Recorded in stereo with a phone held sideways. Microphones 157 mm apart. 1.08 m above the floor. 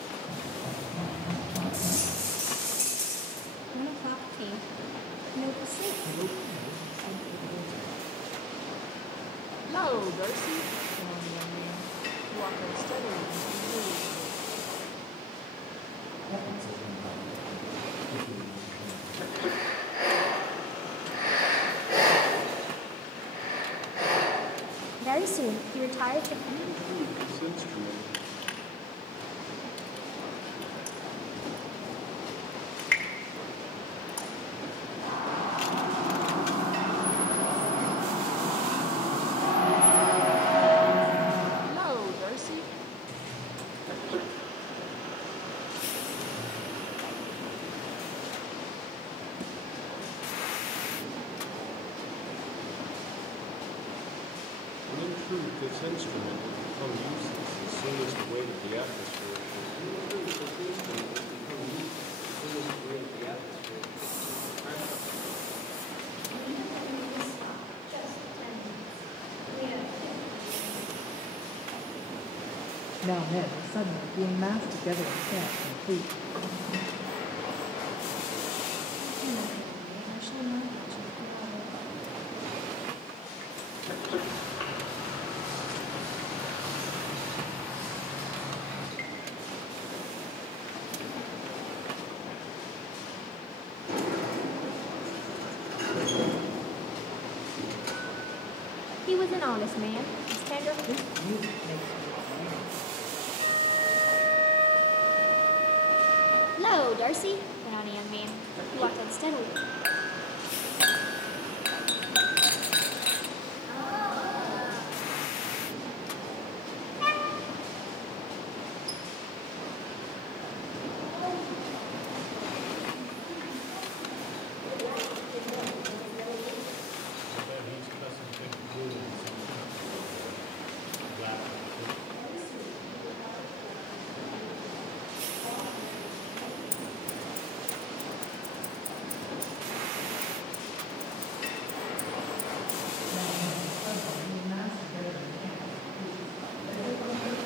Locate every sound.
0.3 s laughter: 5° right (ahead or behind), 4 m
1.7 s a rattle: 20° right (ahead or behind), 8.5 m
3.7 s a woman speaking: 65° right (ahead or behind), 1.1 m
6.0 s a man speaking: 75° right (ahead or behind), 0.6 m
9.7 s a woman speaking: 30° left (ahead or behind), 0.7 m
16.3 s a man speaking: 70° right (ahead or behind), 8.5 m
19.3 s breathing: 65° right (ahead or behind), 5 m
25.0 s a woman speaking: 20° right (ahead or behind), 0.7 m
26.5 s a man speaking: 70° right (ahead or behind), 1.7 m
28.1 s crushing: 10° left (ahead or behind), 1.4 m
35.0 s a siren: 80° right, 8.5 m; by 41.6 s 75° right (ahead or behind), 10.5 m
41.7 s a woman speaking: 25° right (ahead or behind), 0.5 m
43.1 s a splash: 85° right, 4 m
49.4 s a thud: 60° right (ahead or behind), 0.8 m
54.9 s a man speaking: 40° right (ahead or behind), 1.2 m
59.7 s a man speaking: 5° right (ahead or behind), 2.5 m
64.0 s a splash: 65° right (ahead or behind), 5.5 m
66.3 s a woman speaking: 85° right, 4.5 m
73.0 s a woman speaking: 5° right (ahead or behind), 0.8 m
76.2 s a drawer: 20° right (ahead or behind), 0.8 m
79.0 s a woman speaking: 55° right (ahead or behind), 1.8 m
84.2 s footsteps: 35° right (ahead or behind), 7.5 m; by 88.9 s 15° right (ahead or behind), 6.5 m
89.0 s tapping: 75° right (ahead or behind), 4 m
93.9 s a sliding door: 90° right, 1.7 m
99.1 s a woman speaking: 5° left (ahead or behind), 0.9 m
100.9 s a woman speaking: 55° left (ahead or behind), 0.8 m
103.4 s a flute: 55° right (ahead or behind), 1.4 m
106.6 s a woman speaking: 40° left (ahead or behind), 0.7 m
109.6 s a clink: 10° right (ahead or behind), 0.5 m
113.4 s a gasp: 30° right (ahead or behind), 1.0 m
117.0 s a violin: 10° right (ahead or behind), 1.4 m
118.9 s a squeak: 50° right (ahead or behind), 1.4 m
120.9 s a woman speaking: 80° right, 6.5 m
124.6 s a woman speaking: 60° right (ahead or behind), 5.5 m
127.3 s a man speaking: 75° right (ahead or behind), 2 m
132.1 s a woman speaking: 70° right (ahead or behind), 7.5 m
136.7 s scissors: 75° right (ahead or behind), 1.2 m
143.1 s a woman speaking: 15° right (ahead or behind), 6 m